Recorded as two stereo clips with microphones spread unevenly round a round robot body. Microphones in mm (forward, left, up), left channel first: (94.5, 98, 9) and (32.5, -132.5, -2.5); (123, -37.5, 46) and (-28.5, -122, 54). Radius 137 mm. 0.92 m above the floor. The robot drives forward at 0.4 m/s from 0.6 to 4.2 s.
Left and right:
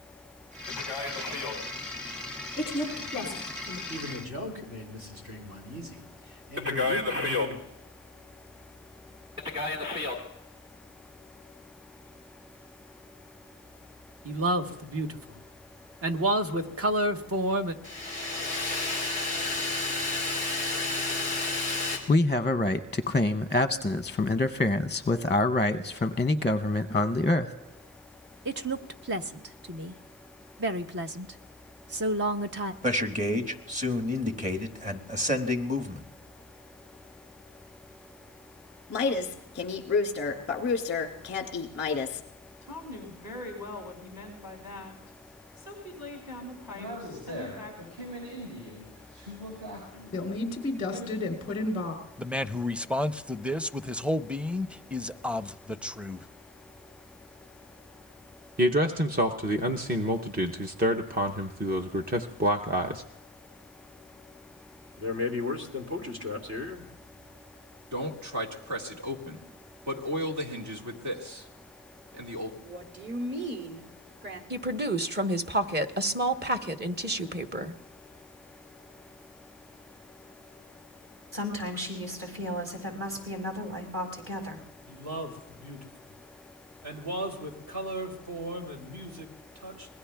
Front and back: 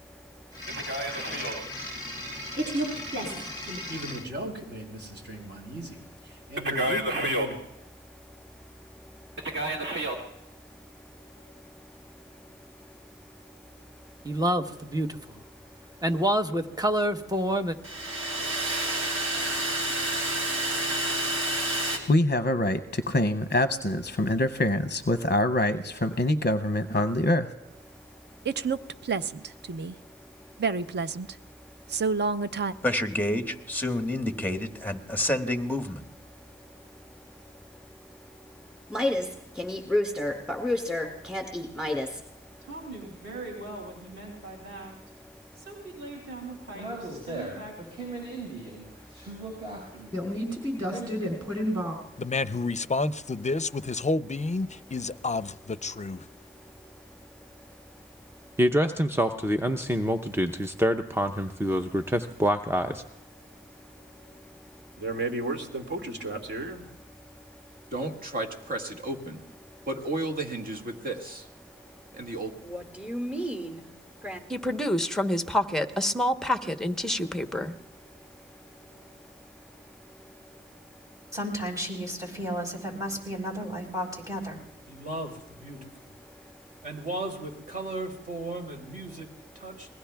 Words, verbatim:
It looked pleasant. Even the joke made Missus Dream uneasy. Get the guy in the field. Get the guy in the field. He loved the beautiful, and was with color, form, and... We have a right to claim abstinence from interference with our rights from any government on the earth. It looked pleasant to me. Very pleasant. So long a time. Pressure gauge soon indicated an ascending movement. Midas can eat Rooster, but Rooster can't eat Midas. Tom knew very well what he meant by that. So he laid down the pipe. I was there. I became an Indian to look after. They'll need to be dusted and put in box. The man who responds to this with his whole being is of the truth. He addressed himself to the unseen multitudes who stared upon him through those grotesque black eyes. There may be worse than poacher's traps here. Don't try to press it open, but oil the hinges with this. And the old... What do you mean? Grant. He produced from his pocket a small packet in tissue paper. Sometimes she used to feel as if it must be another life altogether. He loved the beautiful, and was with color, form, and music touched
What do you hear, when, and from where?
0.7 s a man speaking: 170° left, 6.5 m; by 1.6 s 175° left, 7 m
2.6 s a woman speaking: 165° left, 8.5 m
3.9 s a man speaking: 135° right, 4 m
6.6 s a man speaking: 155° right, 2.5 m
9.4 s a man speaking: straight behind, 1.5 m
14.2 s a man speaking: 80° right, 1.2 m
17.8 s a hair dryer: 170° right, 2.5 m
22.1 s a man speaking: 15° left, 0.6 m
28.4 s a woman speaking: 150° right, 0.6 m
32.8 s a man speaking: 50° right, 1.4 m
38.9 s a woman speaking: 120° left, 1.5 m
42.6 s a woman speaking: 175° left, 6 m
46.7 s a man speaking: 95° right, 5 m
50.1 s a woman speaking: 140° left, 3.5 m
52.2 s a man speaking: 20° right, 0.6 m
58.6 s a man speaking: 75° right, 0.7 m
65.0 s a man speaking: 150° right, 2.0 m
67.9 s a man speaking: 115° right, 1.9 m
72.6 s a woman speaking: 70° right, 2 m
74.5 s a woman speaking: 60° right, 1.1 m
81.3 s a woman speaking: 80° right, 5.5 m
84.9 s a man speaking: 110° right, 4 m